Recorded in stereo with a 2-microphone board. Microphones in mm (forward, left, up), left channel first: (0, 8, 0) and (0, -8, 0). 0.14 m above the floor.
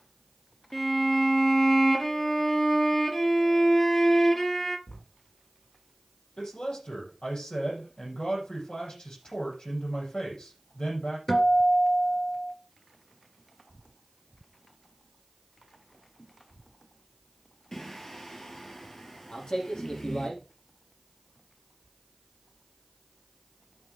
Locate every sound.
0.7 s a violin: 25° left (ahead or behind), 1.5 m
4.9 s writing: 55° left (ahead or behind), 5.5 m
6.4 s a man speaking: 75° left (ahead or behind), 7 m
11.3 s a guitar: 30° left (ahead or behind), 3 m
17.7 s singing: 30° left (ahead or behind), 2.5 m
19.3 s a man speaking: 70° left (ahead or behind), 6 m